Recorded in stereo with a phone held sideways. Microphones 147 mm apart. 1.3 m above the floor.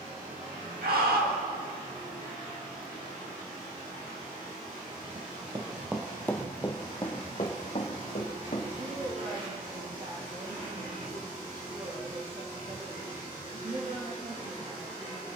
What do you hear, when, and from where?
0.8 s a scream: 80° right, 2.5 m
5.2 s running footsteps: 40° right (ahead or behind), 1.7 m; by 8.6 s 50° left (ahead or behind), 4 m
8.7 s a woman speaking: 40° right (ahead or behind), 2.0 m